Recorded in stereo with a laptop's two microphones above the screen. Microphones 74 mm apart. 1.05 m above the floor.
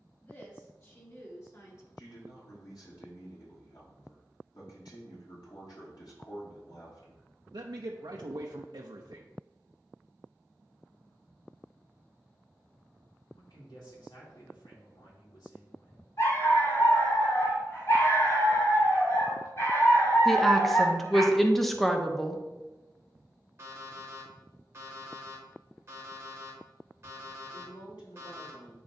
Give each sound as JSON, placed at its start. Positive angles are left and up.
{"t": 0.2, "sound": "a woman speaking", "side_deg": 35, "distance_m": 3.0}
{"t": 2.0, "sound": "a man speaking", "side_deg": 65, "distance_m": 2.5}
{"t": 7.5, "sound": "a man speaking", "side_deg": -80, "distance_m": 0.6}
{"t": 13.3, "sound": "a man speaking", "side_deg": 80, "distance_m": 3.0}
{"t": 16.2, "sound": "a dog barking", "side_deg": 40, "distance_m": 2.5}
{"t": 20.2, "sound": "a woman speaking", "side_deg": 0, "distance_m": 0.6}
{"t": 23.6, "sound": "an alarm clock", "side_deg": -35, "distance_m": 2.0}
{"t": 27.5, "sound": "a woman speaking", "side_deg": 75, "distance_m": 2.5}